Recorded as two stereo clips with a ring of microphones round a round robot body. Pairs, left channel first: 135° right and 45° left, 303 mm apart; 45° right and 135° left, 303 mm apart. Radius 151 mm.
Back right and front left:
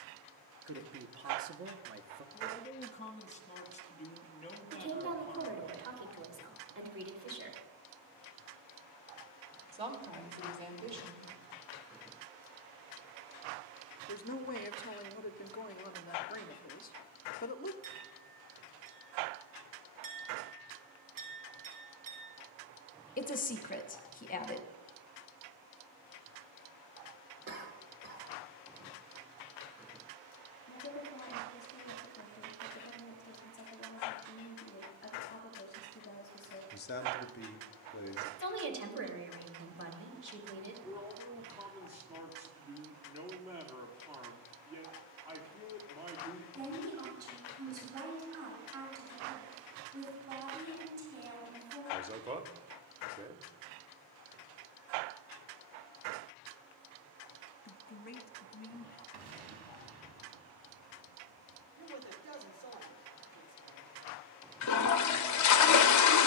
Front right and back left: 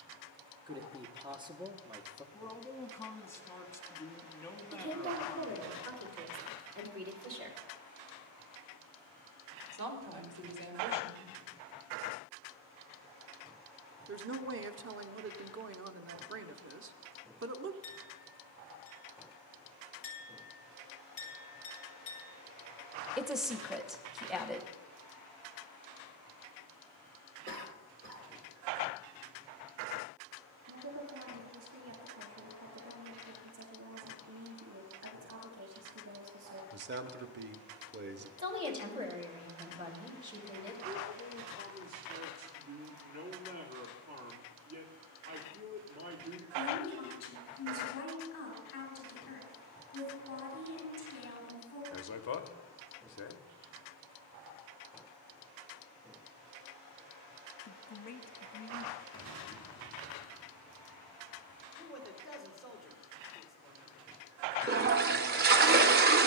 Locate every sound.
0.7 s a man speaking: 65° left, 0.9 m
2.3 s a man speaking: 115° right, 1.1 m
4.7 s a woman speaking: 90° left, 2.5 m
9.7 s a woman speaking: 115° left, 2.5 m
14.1 s a woman speaking: 170° left, 0.8 m
17.8 s a clink: 20° left, 3 m
23.2 s a woman speaking: 140° right, 0.9 m
27.5 s a cough: 85° left, 3 m
30.7 s a woman speaking: 170° left, 5.5 m
36.7 s a man speaking: straight behind, 0.8 m
38.4 s a woman speaking: 60° left, 2.5 m
40.8 s a man speaking: 110° left, 1.7 m
46.5 s a woman speaking: straight ahead, 7.5 m
51.9 s a man speaking: 20° right, 0.9 m
57.6 s a woman speaking: 90° right, 0.7 m
59.1 s an explosion: 30° left, 2.0 m
61.8 s a man speaking: 45° left, 2.5 m
64.6 s a toilet flushing: 165° right, 0.6 m